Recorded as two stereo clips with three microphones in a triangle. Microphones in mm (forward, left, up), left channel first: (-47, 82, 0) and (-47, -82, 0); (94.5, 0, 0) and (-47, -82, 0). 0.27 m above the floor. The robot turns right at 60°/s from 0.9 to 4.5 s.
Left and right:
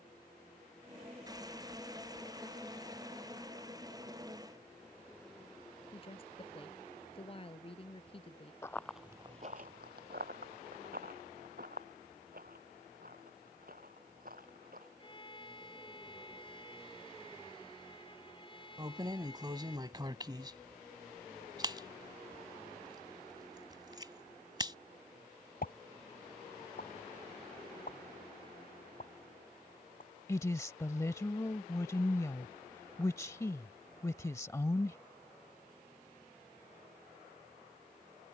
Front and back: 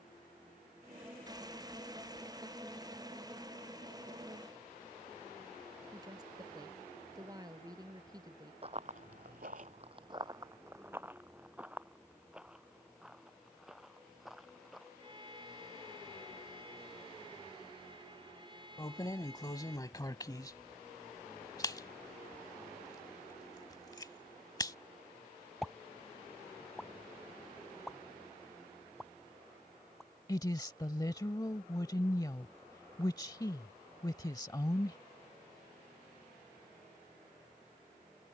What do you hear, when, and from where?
5.9 s a woman speaking: 145° left
8.6 s running footsteps: 160° left; by 14.9 s 60° right
15.0 s a violin: 150° left
18.8 s keys jangling: 35° right
25.6 s a pop: 120° left
30.3 s a woman speaking: 50° left